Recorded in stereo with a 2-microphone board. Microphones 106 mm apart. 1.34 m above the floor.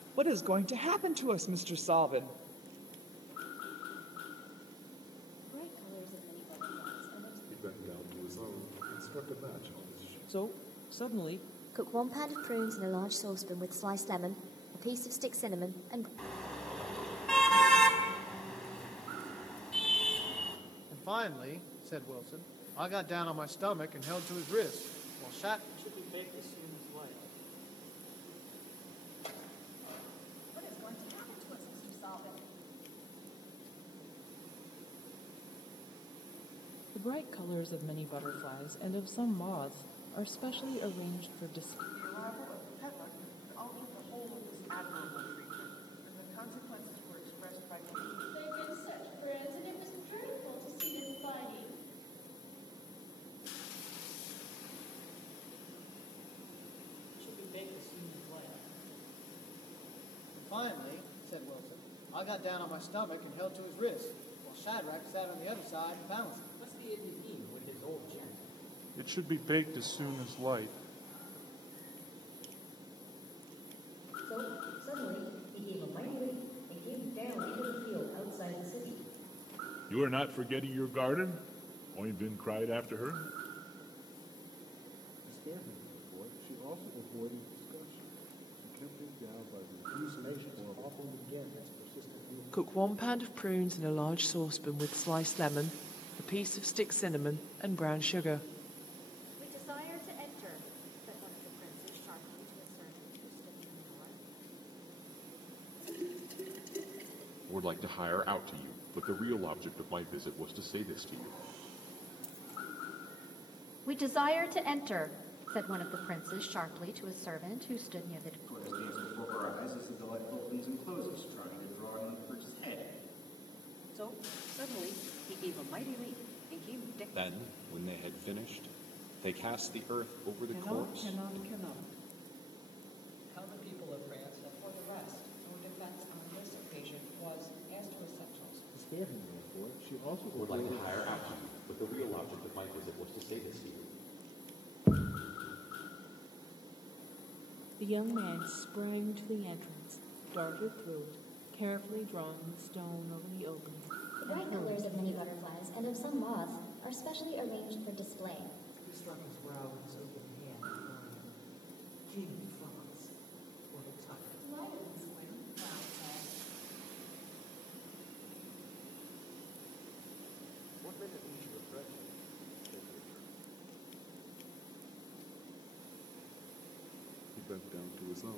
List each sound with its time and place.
0.2 s a woman speaking: 80° right, 0.7 m
5.4 s a woman speaking: 60° left (ahead or behind), 2.5 m
7.5 s a man speaking: 30° right (ahead or behind), 5 m
10.3 s a woman speaking: 55° left (ahead or behind), 0.9 m
11.8 s a woman speaking: 30° right (ahead or behind), 1.1 m
16.2 s a car horn: 5° left (ahead or behind), 4.5 m
20.9 s a man speaking: 5° right (ahead or behind), 0.9 m
25.7 s a man speaking: 50° right (ahead or behind), 4 m
29.2 s a clink: 80° left, 5 m
30.6 s a woman speaking: 50° left (ahead or behind), 6.5 m
37.0 s a woman speaking: 50° left (ahead or behind), 1.1 m
41.9 s a woman speaking: 45° left (ahead or behind), 9.5 m
48.3 s a woman speaking: 80° left, 9 m
50.8 s a microwave: centre (ahead or behind), 0.7 m
57.1 s a man speaking: 80° left, 5 m
60.4 s a man speaking: 70° left (ahead or behind), 2.5 m
66.6 s a man speaking: 65° left (ahead or behind), 3.5 m
69.0 s a man speaking: 40° right (ahead or behind), 0.8 m
74.3 s a woman speaking: 25° left (ahead or behind), 6.5 m
79.9 s a man speaking: 5° right (ahead or behind), 0.8 m
85.3 s a man speaking: 45° right (ahead or behind), 1.7 m
89.9 s a man speaking: 50° right (ahead or behind), 2.5 m
92.5 s a woman speaking: 10° left (ahead or behind), 0.8 m
99.4 s a woman speaking: 20° right (ahead or behind), 4 m
105.8 s a splash: 15° right (ahead or behind), 2.5 m
107.5 s a man speaking: 45° right (ahead or behind), 0.9 m
112.2 s a dropped coin: 5° left (ahead or behind), 1.0 m
113.9 s a woman speaking: 10° right (ahead or behind), 1.7 m
118.5 s a man speaking: 50° left (ahead or behind), 9.5 m
124.0 s a woman speaking: 5° left (ahead or behind), 4 m
127.2 s a man speaking: 70° right (ahead or behind), 1.3 m
130.5 s a woman speaking: 20° right (ahead or behind), 2.5 m
133.2 s a man speaking: 15° right (ahead or behind), 6.5 m
134.6 s a woman speaking: 80° left, 6.5 m
138.7 s a man speaking: 80° left, 1.6 m
140.3 s a man speaking: 70° left (ahead or behind), 3 m
144.9 s a thud: 10° right (ahead or behind), 0.6 m
147.8 s a woman speaking: 60° right (ahead or behind), 1.3 m
154.2 s a woman speaking: 60° left (ahead or behind), 4.5 m
158.9 s a woman speaking: 55° left (ahead or behind), 6 m
164.4 s a woman speaking: 25° right (ahead or behind), 7.5 m
170.8 s a man speaking: 15° left (ahead or behind), 3.5 m
177.4 s a man speaking: 30° right (ahead or behind), 1.2 m